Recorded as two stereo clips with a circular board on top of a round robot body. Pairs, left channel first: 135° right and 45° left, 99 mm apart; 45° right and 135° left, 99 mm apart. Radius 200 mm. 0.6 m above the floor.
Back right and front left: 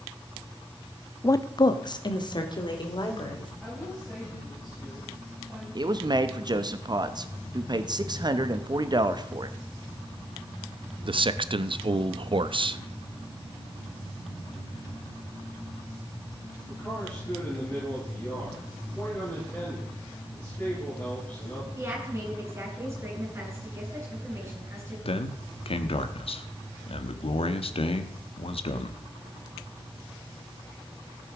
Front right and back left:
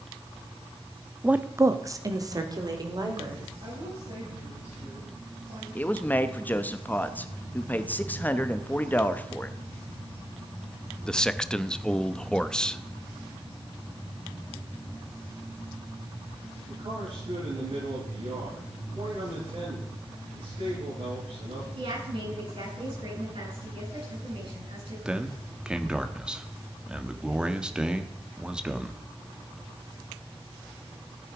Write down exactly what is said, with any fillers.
What books in the circulating library? It was made for Joseph Potts, who paid six hundred forty dollars for it. The Sexton's Old Horse. The car stood in the middle of the yard, quite unattended. The stable helps and up. The act made it exactly as great an offense to give such information as to. Then came darkness, and the glorious day was done.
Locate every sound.
1.2 s a woman speaking: 155° right, 0.8 m; by 3.5 s 175° right, 3.5 m
3.6 s a woman speaking: 125° left, 6.5 m
5.8 s a man speaking: 20° left, 1.2 m
11.1 s a man speaking: 35° left, 0.9 m
16.7 s a man speaking: 150° left, 10 m
21.8 s a woman speaking: 105° left, 9 m
25.1 s a man speaking: 145° right, 1.3 m